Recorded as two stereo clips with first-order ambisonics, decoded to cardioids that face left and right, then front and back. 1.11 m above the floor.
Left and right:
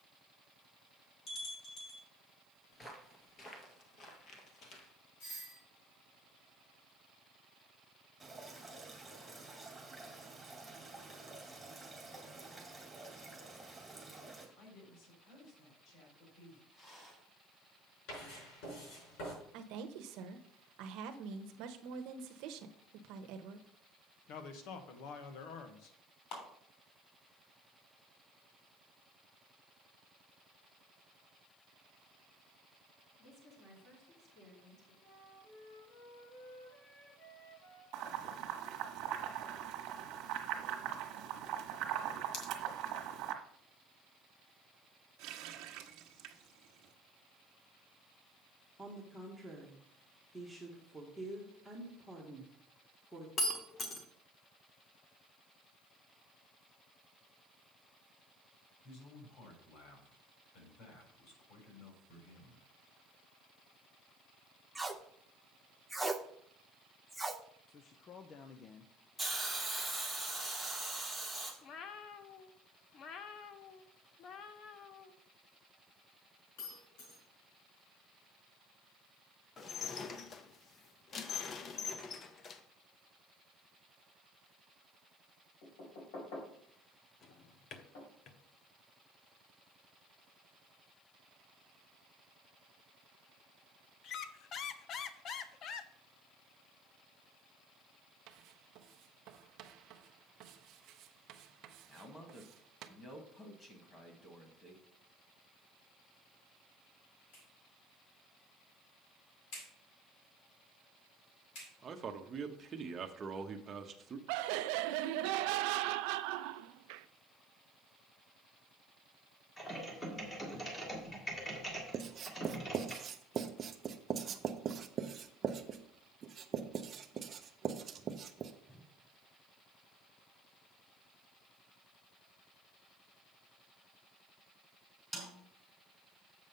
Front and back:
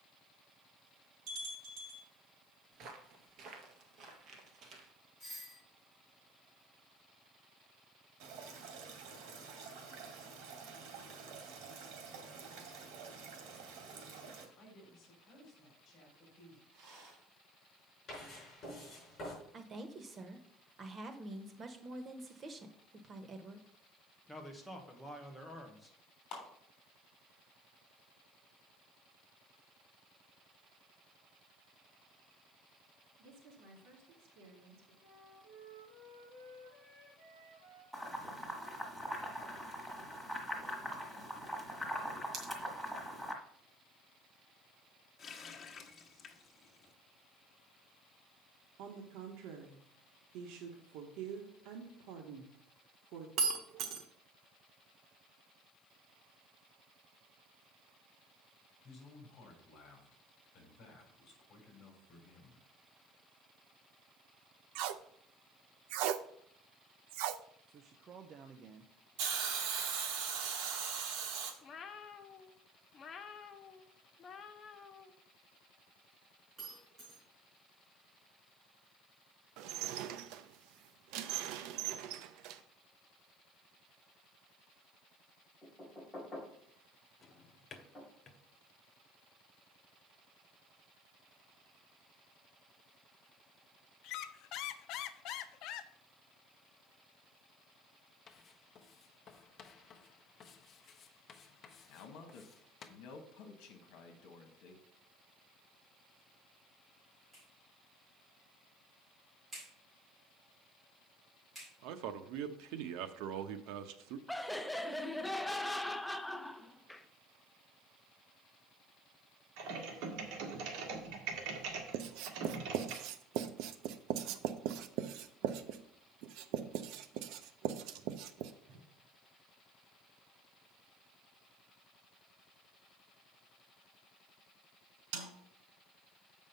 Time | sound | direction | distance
1.3 | a bell | 145° left | 2.5 m
2.7 | footsteps | 160° left | 1.3 m
5.2 | a doorbell | 90° left | 4.5 m
8.2 | dripping | straight behind | 2 m
14.6 | a woman speaking | 50° left | 3 m
16.7 | a rattle | 145° left | 3 m
18.1 | writing | 65° left | 5.5 m
19.5 | a woman speaking | 115° right | 0.9 m
24.3 | a man speaking | 85° left | 1.1 m
26.3 | a clap | 50° left | 3 m
33.2 | a woman speaking | 145° left | 3.5 m
35.0 | a flute | 135° left | 3.5 m
37.9 | boiling | 90° right | 1.4 m
42.3 | a pop | 125° left | 1.8 m
45.2 | a running tap | 60° right | 1.0 m
48.8 | a woman speaking | straight behind | 1.3 m
53.4 | breaking glass | 150° left | 0.9 m
58.8 | a man speaking | 55° left | 3.5 m
64.8 | tape being pulled | straight behind | 0.5 m
67.7 | a man speaking | 135° left | 0.5 m
69.2 | a hiss | 170° left | 1.6 m
71.6 | a cat meowing | 55° left | 0.6 m
76.6 | breaking glass | 105° left | 4 m
79.6 | dishes clattering | 150° left | 0.6 m
85.6 | knocking | 85° left | 4.5 m
87.2 | a drawer | 60° left | 0.8 m
94.0 | a squeak | 40° left | 0.5 m
98.3 | writing | 55° right | 0.7 m
101.9 | a man speaking | 20° left | 1.6 m
107.3 | a clap | 100° left | 6 m
111.8 | a man speaking | 160° right | 0.9 m
114.3 | laughter | 85° right | 0.5 m
119.6 | typing on a keyboard | 165° left | 1.7 m
121.9 | writing | 155° right | 0.6 m
128.7 | a whoosh | 165° left | 3.5 m
135.1 | a snare drum | 175° left | 3 m